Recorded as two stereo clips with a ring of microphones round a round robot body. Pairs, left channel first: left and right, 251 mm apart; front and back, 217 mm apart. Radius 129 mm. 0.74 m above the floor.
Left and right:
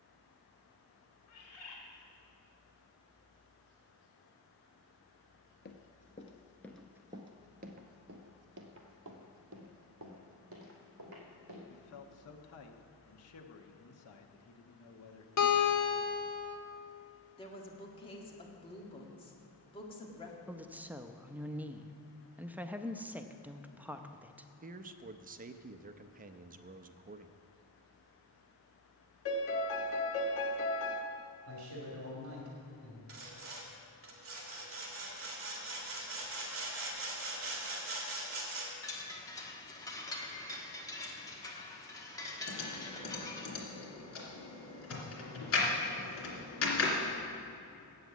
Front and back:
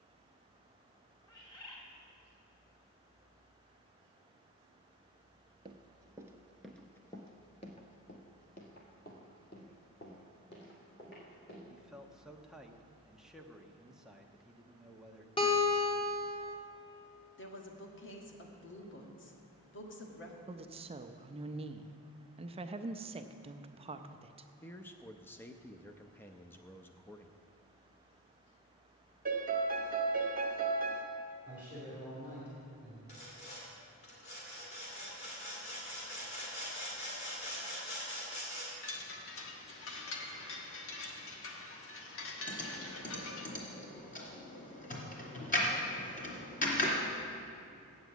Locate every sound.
1.3 s a bird: 70° left, 2.5 m
5.7 s running footsteps: 120° left, 0.9 m; by 11.6 s 55° right, 3 m
11.7 s a man speaking: 95° left, 1.1 m
15.4 s a guitar: 65° left, 1.4 m
17.4 s a woman speaking: 20° left, 1.7 m
20.5 s a woman speaking: 165° right, 0.5 m
24.6 s a man speaking: 75° right, 0.5 m
29.2 s a piano: 130° left, 1.3 m
31.5 s a man speaking: 70° right, 2 m
33.1 s sawing: 60° right, 2.0 m
38.8 s a chime: 15° left, 1.3 m
42.5 s typing on a keyboard: 55° left, 3 m